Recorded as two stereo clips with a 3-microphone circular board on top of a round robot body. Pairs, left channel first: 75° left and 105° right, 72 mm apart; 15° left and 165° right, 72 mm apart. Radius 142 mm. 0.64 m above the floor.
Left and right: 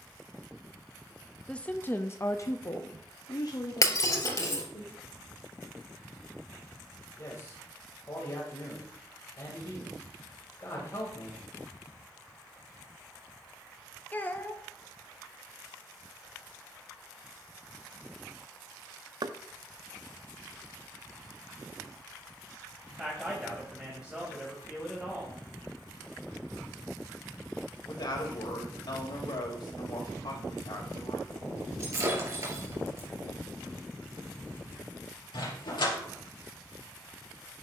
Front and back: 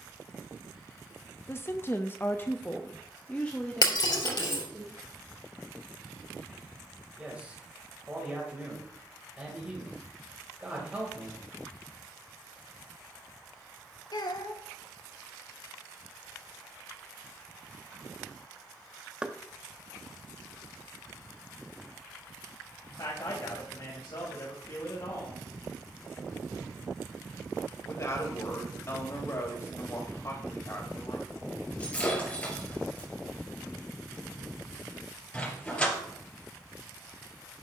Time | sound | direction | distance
1.5 | a woman speaking | 5° left | 0.8 m
3.8 | breaking glass | 35° left | 3.5 m
7.2 | a man speaking | 120° left | 3 m
14.1 | a child speaking | 10° left | 1.7 m
19.2 | knocking | 90° right | 0.7 m
22.9 | a man speaking | 30° right | 3.5 m
27.9 | a woman speaking | 60° left | 3.5 m
31.8 | breaking glass | 55° right | 3 m
35.3 | a dog barking | 90° left | 3.5 m